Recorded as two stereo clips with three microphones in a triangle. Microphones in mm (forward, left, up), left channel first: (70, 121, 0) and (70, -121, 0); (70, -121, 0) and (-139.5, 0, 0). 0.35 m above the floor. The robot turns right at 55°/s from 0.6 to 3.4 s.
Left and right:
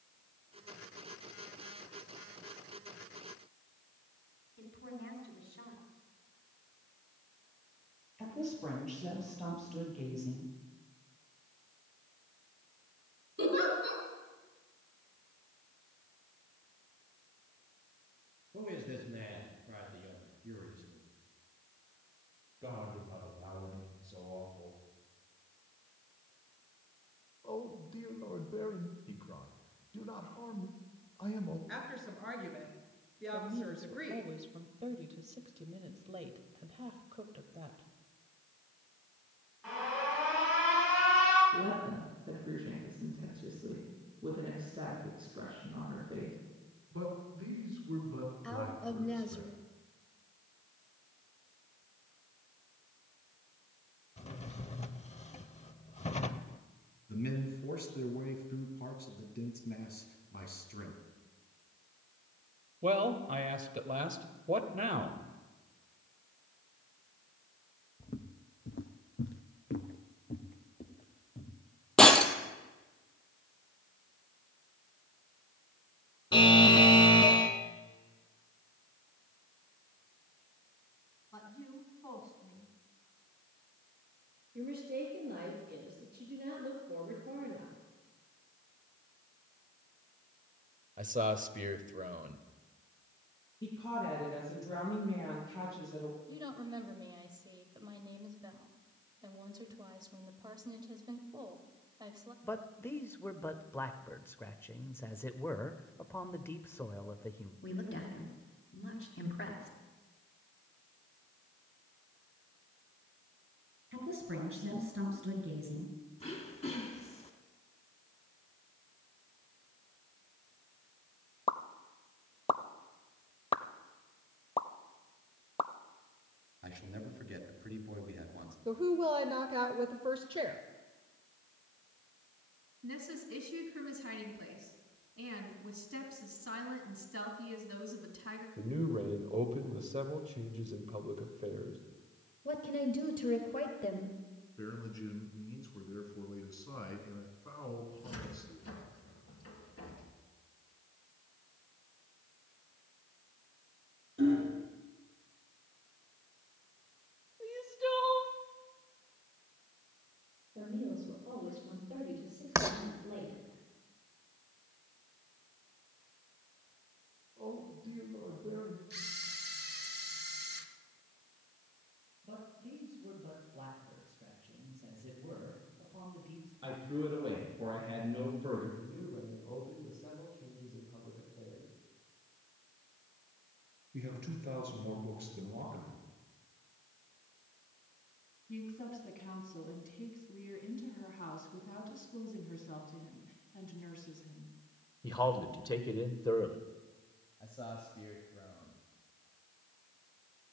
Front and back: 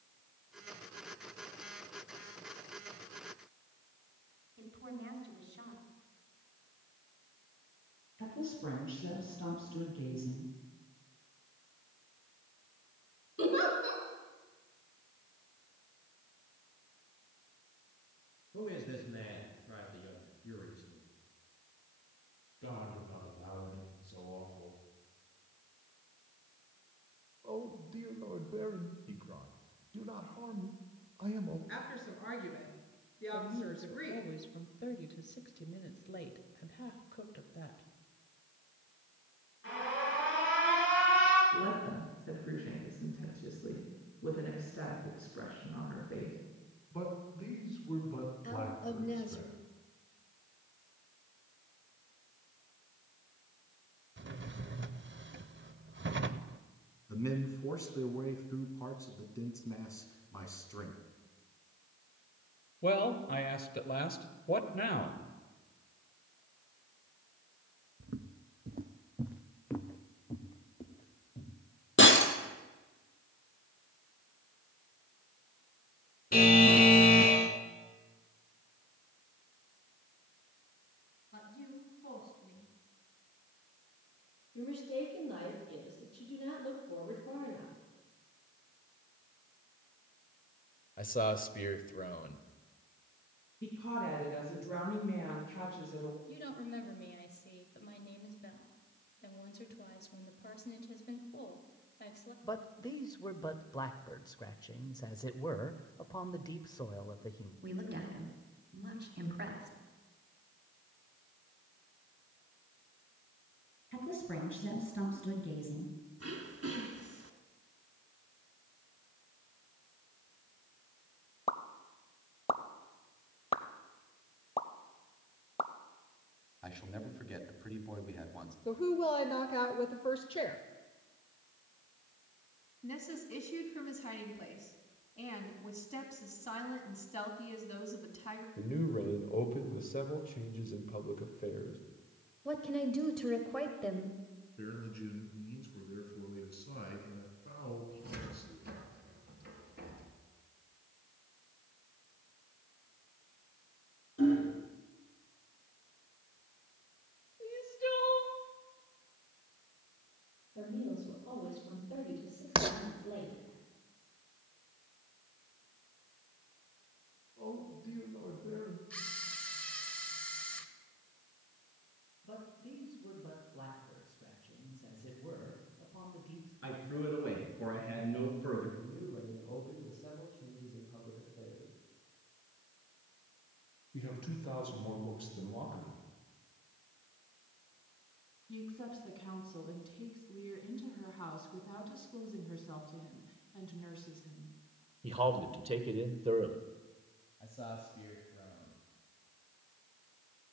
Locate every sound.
4.6 s a woman speaking: 115° left, 3 m
8.2 s a woman speaking: straight ahead, 7.5 m
13.4 s a giggle: 55° right, 3 m
18.5 s a man speaking: 35° right, 4.5 m
22.6 s a man speaking: 10° right, 6.5 m
27.4 s a man speaking: 125° left, 1.4 m
31.7 s a woman speaking: straight ahead, 4 m
33.3 s a woman speaking: 35° right, 1.5 m
39.6 s an alarm: straight ahead, 7 m
41.5 s a woman speaking: 20° right, 4 m
46.9 s a man speaking: 95° right, 4 m
48.4 s a woman speaking: 5° left, 1.8 m
54.2 s a drawer: 140° left, 0.5 m
57.1 s a man speaking: 45° left, 2.5 m
62.8 s a man speaking: 50° right, 1.3 m
68.0 s footsteps: 150° left, 1.1 m; by 71.5 s 25° left, 2.5 m
72.0 s breaking glass: 5° left, 1.3 m
76.3 s a buzzer: 20° left, 1.8 m
81.3 s a woman speaking: 15° left, 3.5 m
84.5 s a woman speaking: 40° right, 6.5 m
91.0 s a man speaking: 55° right, 1.0 m
93.6 s a woman speaking: 15° left, 7 m
96.3 s a woman speaking: 25° right, 1.8 m
102.4 s a man speaking: 20° left, 0.9 m
107.6 s a woman speaking: 115° left, 2.5 m
113.9 s a woman speaking: 60° right, 6 m
116.2 s throat clearing: 150° left, 1.3 m
121.5 s a pop: 25° left, 0.6 m
126.6 s a man speaking: 115° right, 2 m
128.7 s a woman speaking: 60° right, 0.8 m
132.8 s a woman speaking: 90° right, 3 m
138.6 s a man speaking: 50° right, 1.8 m
142.4 s a woman speaking: 55° left, 1.3 m
144.6 s a man speaking: 15° left, 3.5 m
147.9 s a cupboard door: 105° left, 2 m
154.2 s hammering: 50° right, 4.5 m
157.4 s crying: 5° right, 1.6 m
160.6 s a woman speaking: 30° right, 8.5 m
162.6 s writing: 155° right, 1.1 m
167.4 s a man speaking: 20° right, 6 m
168.9 s a camera shutter: 115° right, 1.1 m
172.2 s a man speaking: 25° right, 7.5 m
176.6 s a man speaking: 20° right, 5.5 m
178.8 s a man speaking: 30° left, 7 m
183.9 s a man speaking: 45° right, 5.5 m
188.5 s a woman speaking: 35° left, 4 m
195.0 s a man speaking: 140° left, 1.2 m
197.4 s a man speaking: 25° left, 1.9 m